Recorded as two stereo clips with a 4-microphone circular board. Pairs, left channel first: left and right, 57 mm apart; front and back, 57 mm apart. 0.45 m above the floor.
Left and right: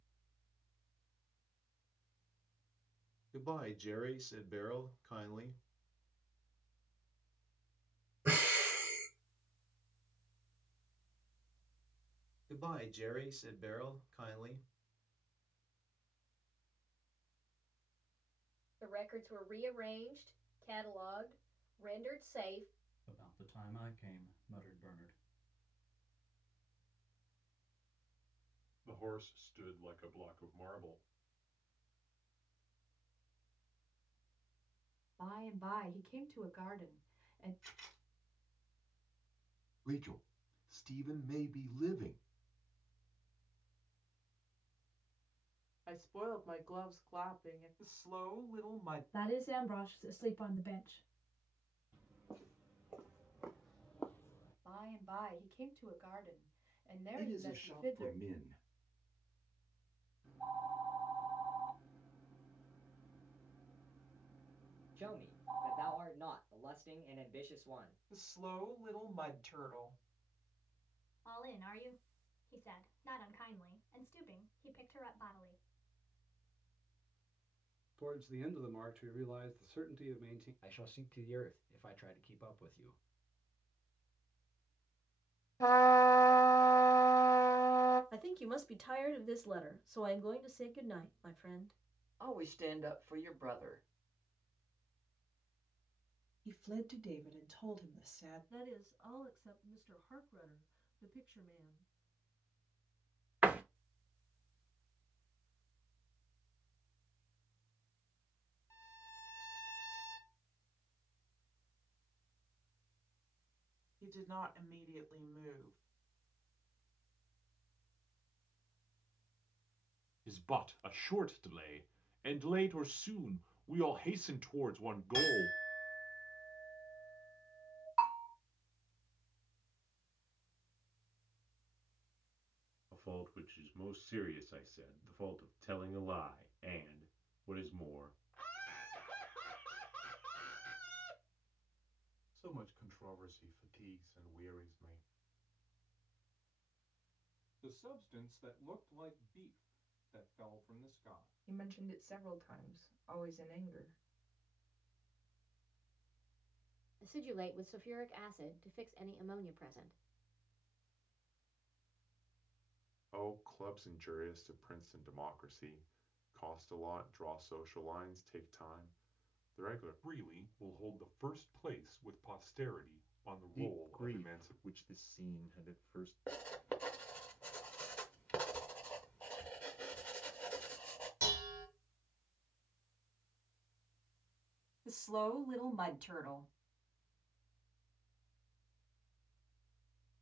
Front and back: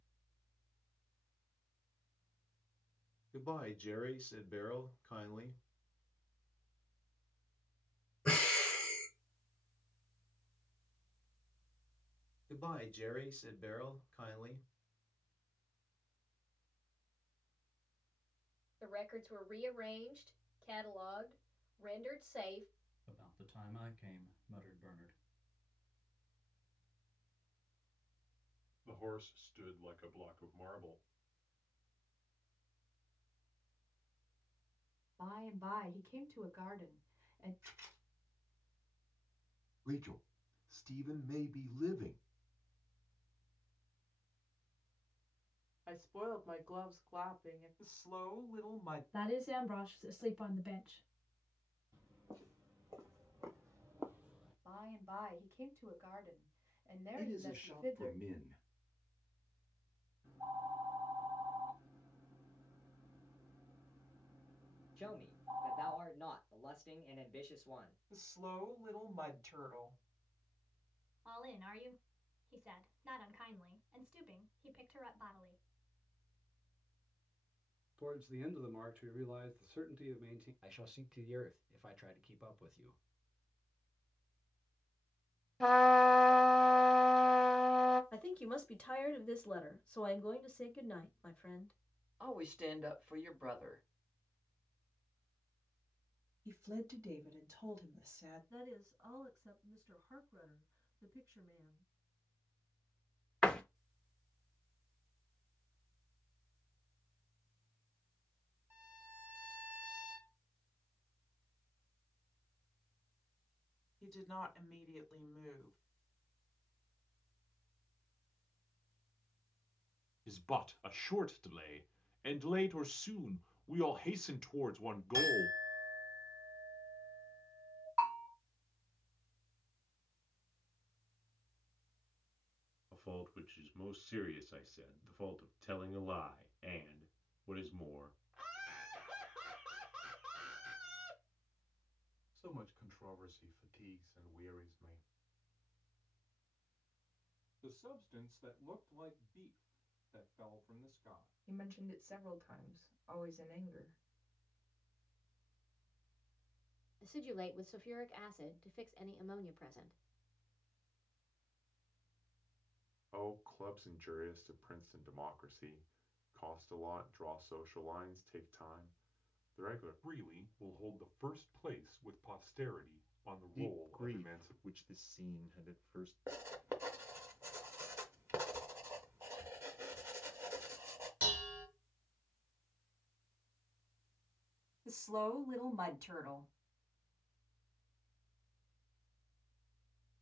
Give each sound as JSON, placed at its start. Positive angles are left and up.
{"t": 3.3, "sound": "a man speaking", "azimuth_deg": -5, "distance_m": 1.4}
{"t": 8.2, "sound": "breathing", "azimuth_deg": -65, "distance_m": 1.3}
{"t": 12.5, "sound": "a man speaking", "azimuth_deg": -30, "distance_m": 1.3}
{"t": 18.8, "sound": "a woman speaking", "azimuth_deg": -115, "distance_m": 2.0}
{"t": 23.1, "sound": "a man speaking", "azimuth_deg": 120, "distance_m": 1.9}
{"t": 28.9, "sound": "a man speaking", "azimuth_deg": -125, "distance_m": 2.0}
{"t": 35.2, "sound": "a woman speaking", "azimuth_deg": -155, "distance_m": 2.0}
{"t": 37.6, "sound": "a camera shutter", "azimuth_deg": 180, "distance_m": 2.0}
{"t": 39.9, "sound": "a man speaking", "azimuth_deg": -160, "distance_m": 3.0}
{"t": 45.9, "sound": "a woman speaking", "azimuth_deg": -145, "distance_m": 1.4}
{"t": 47.8, "sound": "a woman speaking", "azimuth_deg": -50, "distance_m": 1.3}
{"t": 49.1, "sound": "a woman speaking", "azimuth_deg": 110, "distance_m": 1.2}
{"t": 51.9, "sound": "footsteps", "azimuth_deg": -150, "distance_m": 3.0}
{"t": 54.6, "sound": "a woman speaking", "azimuth_deg": -150, "distance_m": 2.5}
{"t": 57.2, "sound": "a man speaking", "azimuth_deg": -120, "distance_m": 3.0}
{"t": 60.2, "sound": "a phone ringing", "azimuth_deg": -155, "distance_m": 1.9}
{"t": 65.0, "sound": "a man speaking", "azimuth_deg": -85, "distance_m": 0.9}
{"t": 68.1, "sound": "a woman speaking", "azimuth_deg": -160, "distance_m": 2.5}
{"t": 71.2, "sound": "a woman speaking", "azimuth_deg": 120, "distance_m": 1.4}
{"t": 78.0, "sound": "a man speaking", "azimuth_deg": -140, "distance_m": 0.7}
{"t": 80.6, "sound": "a man speaking", "azimuth_deg": 110, "distance_m": 0.8}
{"t": 85.6, "sound": "a trumpet", "azimuth_deg": 90, "distance_m": 0.5}
{"t": 88.1, "sound": "a woman speaking", "azimuth_deg": -10, "distance_m": 1.0}
{"t": 92.2, "sound": "a woman speaking", "azimuth_deg": -115, "distance_m": 1.4}
{"t": 96.5, "sound": "a woman speaking", "azimuth_deg": -160, "distance_m": 2.0}
{"t": 98.5, "sound": "a woman speaking", "azimuth_deg": -160, "distance_m": 3.5}
{"t": 103.4, "sound": "a door slam", "azimuth_deg": -60, "distance_m": 0.7}
{"t": 108.7, "sound": "a violin", "azimuth_deg": 135, "distance_m": 1.4}
{"t": 114.0, "sound": "a woman speaking", "azimuth_deg": -85, "distance_m": 1.7}
{"t": 120.3, "sound": "a man speaking", "azimuth_deg": -65, "distance_m": 0.7}
{"t": 125.1, "sound": "a clink", "azimuth_deg": 165, "distance_m": 1.7}
{"t": 128.0, "sound": "a bell", "azimuth_deg": -145, "distance_m": 2.0}
{"t": 132.9, "sound": "a man speaking", "azimuth_deg": -95, "distance_m": 1.8}
{"t": 138.3, "sound": "laughter", "azimuth_deg": 120, "distance_m": 0.8}
{"t": 142.3, "sound": "a man speaking", "azimuth_deg": -130, "distance_m": 3.0}
{"t": 147.6, "sound": "a man speaking", "azimuth_deg": -160, "distance_m": 3.0}
{"t": 151.5, "sound": "a woman speaking", "azimuth_deg": -150, "distance_m": 2.0}
{"t": 157.0, "sound": "a woman speaking", "azimuth_deg": -55, "distance_m": 0.9}
{"t": 163.1, "sound": "a man speaking", "azimuth_deg": -170, "distance_m": 0.9}
{"t": 170.0, "sound": "a man speaking", "azimuth_deg": 170, "distance_m": 1.2}
{"t": 173.6, "sound": "a man speaking", "azimuth_deg": 125, "distance_m": 0.9}
{"t": 176.3, "sound": "writing", "azimuth_deg": 150, "distance_m": 0.7}
{"t": 181.2, "sound": "dishes clattering", "azimuth_deg": -120, "distance_m": 3.0}
{"t": 184.8, "sound": "a woman speaking", "azimuth_deg": -155, "distance_m": 2.5}